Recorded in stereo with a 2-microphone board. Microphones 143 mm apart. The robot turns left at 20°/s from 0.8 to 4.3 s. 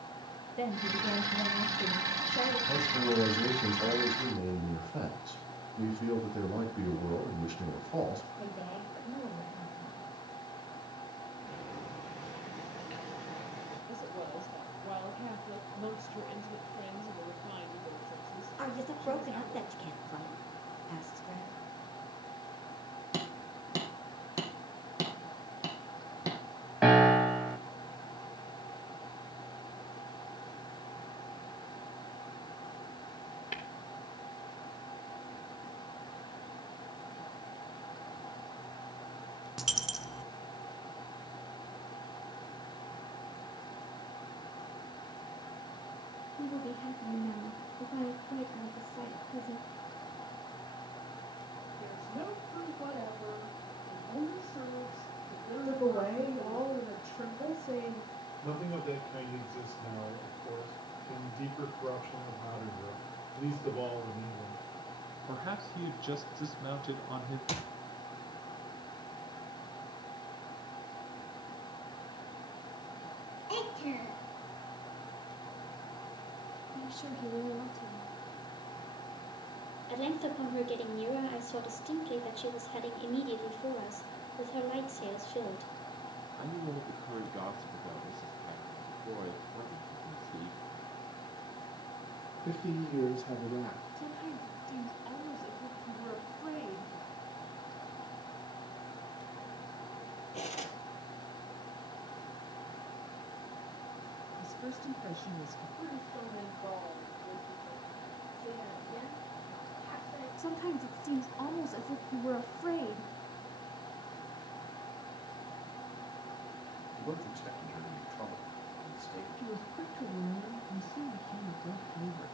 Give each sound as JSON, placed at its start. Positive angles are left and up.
{"t": 0.6, "sound": "a woman speaking", "azimuth_deg": 115, "distance_m": 2.5}
{"t": 2.7, "sound": "a man speaking", "azimuth_deg": 0, "distance_m": 5.0}
{"t": 8.4, "sound": "a woman speaking", "side_deg": 0, "distance_m": 8.0}
{"t": 11.5, "sound": "boiling", "side_deg": -5, "distance_m": 6.5}
{"t": 13.9, "sound": "a woman speaking", "side_deg": -45, "distance_m": 2.5}
{"t": 18.6, "sound": "a woman speaking", "side_deg": 5, "distance_m": 3.5}
{"t": 23.1, "sound": "hammering", "side_deg": -25, "distance_m": 3.5}
{"t": 26.8, "sound": "a piano", "side_deg": -5, "distance_m": 2.5}
{"t": 33.5, "sound": "tapping", "side_deg": 65, "distance_m": 3.0}
{"t": 39.6, "sound": "a dropped coin", "side_deg": 0, "distance_m": 0.6}
{"t": 46.4, "sound": "a woman speaking", "side_deg": 15, "distance_m": 4.0}
{"t": 51.8, "sound": "a woman speaking", "side_deg": -20, "distance_m": 9.0}
{"t": 55.6, "sound": "a woman speaking", "side_deg": -20, "distance_m": 6.0}
{"t": 58.4, "sound": "a man speaking", "side_deg": -15, "distance_m": 9.0}
{"t": 65.3, "sound": "a man speaking", "side_deg": -30, "distance_m": 1.8}
{"t": 67.5, "sound": "a clap", "side_deg": 45, "distance_m": 1.8}
{"t": 73.5, "sound": "a child speaking", "side_deg": 45, "distance_m": 2.0}
{"t": 76.7, "sound": "a woman speaking", "side_deg": 0, "distance_m": 5.5}
{"t": 79.9, "sound": "a woman speaking", "side_deg": 45, "distance_m": 3.0}
{"t": 86.4, "sound": "a man speaking", "side_deg": -30, "distance_m": 2.0}
{"t": 92.5, "sound": "a man speaking", "side_deg": 5, "distance_m": 4.5}
{"t": 94.0, "sound": "a woman speaking", "side_deg": 5, "distance_m": 1.7}
{"t": 100.3, "sound": "cutlery clinking", "side_deg": 50, "distance_m": 2.0}
{"t": 104.4, "sound": "a woman speaking", "side_deg": -25, "distance_m": 2.5}
{"t": 105.8, "sound": "a woman speaking", "side_deg": -20, "distance_m": 6.0}
{"t": 110.4, "sound": "a woman speaking", "side_deg": 20, "distance_m": 1.2}
{"t": 117.0, "sound": "a man speaking", "side_deg": 0, "distance_m": 8.0}
{"t": 119.4, "sound": "a woman speaking", "side_deg": 10, "distance_m": 1.5}